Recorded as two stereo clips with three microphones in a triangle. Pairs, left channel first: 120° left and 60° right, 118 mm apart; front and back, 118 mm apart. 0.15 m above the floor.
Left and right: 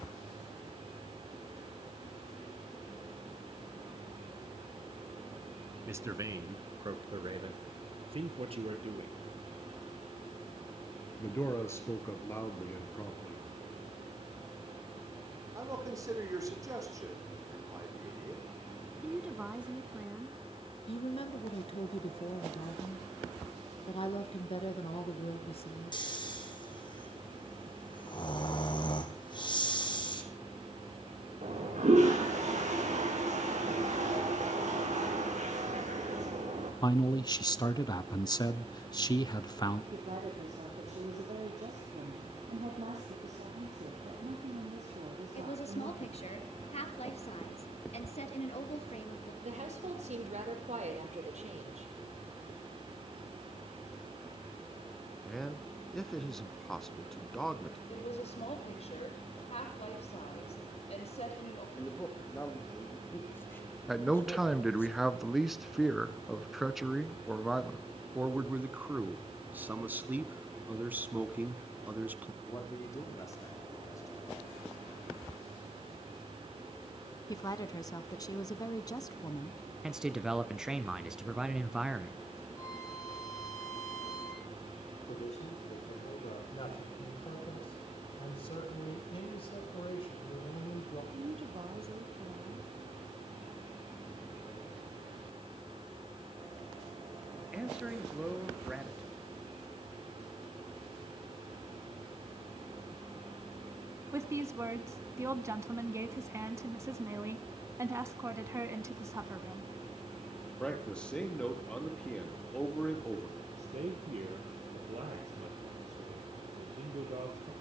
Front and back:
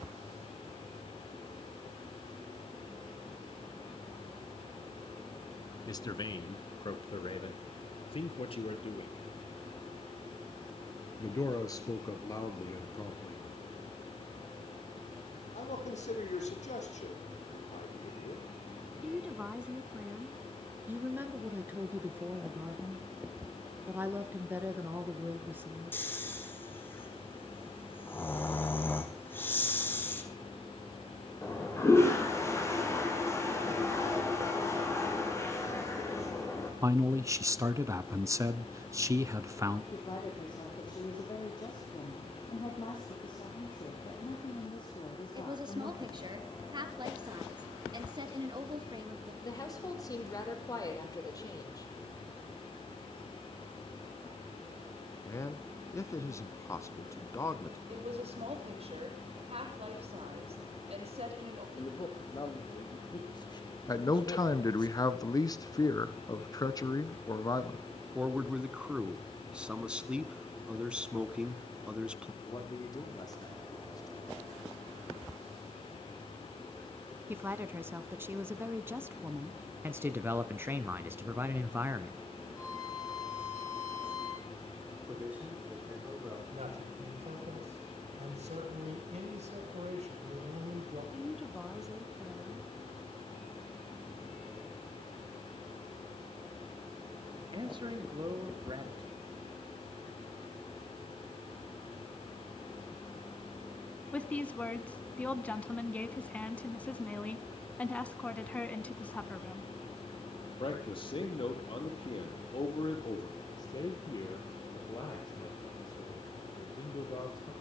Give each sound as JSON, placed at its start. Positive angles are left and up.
{"t": 5.9, "sound": "a man speaking", "azimuth_deg": -10, "distance_m": 1.2}
{"t": 11.2, "sound": "a man speaking", "azimuth_deg": 55, "distance_m": 2.0}
{"t": 15.6, "sound": "a man speaking", "azimuth_deg": 0, "distance_m": 7.0}
{"t": 19.0, "sound": "a woman speaking", "azimuth_deg": -115, "distance_m": 1.0}
{"t": 20.9, "sound": "a woman speaking", "azimuth_deg": 110, "distance_m": 2.0}
{"t": 25.9, "sound": "snoring", "azimuth_deg": 70, "distance_m": 3.0}
{"t": 31.4, "sound": "a toilet flushing", "azimuth_deg": -70, "distance_m": 8.5}
{"t": 36.8, "sound": "a man speaking", "azimuth_deg": 135, "distance_m": 1.3}
{"t": 39.9, "sound": "a woman speaking", "azimuth_deg": -50, "distance_m": 6.5}
{"t": 45.4, "sound": "a woman speaking", "azimuth_deg": 135, "distance_m": 3.0}
{"t": 49.4, "sound": "a woman speaking", "azimuth_deg": -55, "distance_m": 6.0}
{"t": 55.2, "sound": "a man speaking", "azimuth_deg": 35, "distance_m": 1.2}
{"t": 57.9, "sound": "a woman speaking", "azimuth_deg": 150, "distance_m": 7.5}
{"t": 61.8, "sound": "a man speaking", "azimuth_deg": 50, "distance_m": 4.0}
{"t": 63.9, "sound": "a man speaking", "azimuth_deg": 25, "distance_m": 1.5}
{"t": 68.2, "sound": "a man speaking", "azimuth_deg": -110, "distance_m": 1.4}
{"t": 72.4, "sound": "a man speaking", "azimuth_deg": 55, "distance_m": 6.5}
{"t": 77.3, "sound": "a woman speaking", "azimuth_deg": 125, "distance_m": 1.4}
{"t": 79.8, "sound": "a man speaking", "azimuth_deg": -135, "distance_m": 1.1}
{"t": 82.6, "sound": "a violin", "azimuth_deg": 60, "distance_m": 7.0}
{"t": 85.1, "sound": "a man speaking", "azimuth_deg": 100, "distance_m": 8.0}
{"t": 86.5, "sound": "a man speaking", "azimuth_deg": 155, "distance_m": 8.0}
{"t": 91.1, "sound": "a woman speaking", "azimuth_deg": -95, "distance_m": 4.0}
{"t": 97.3, "sound": "a man speaking", "azimuth_deg": -140, "distance_m": 3.0}
{"t": 104.1, "sound": "a woman speaking", "azimuth_deg": -60, "distance_m": 1.6}
{"t": 110.6, "sound": "a man speaking", "azimuth_deg": 40, "distance_m": 4.0}
{"t": 113.4, "sound": "a man speaking", "azimuth_deg": -50, "distance_m": 3.0}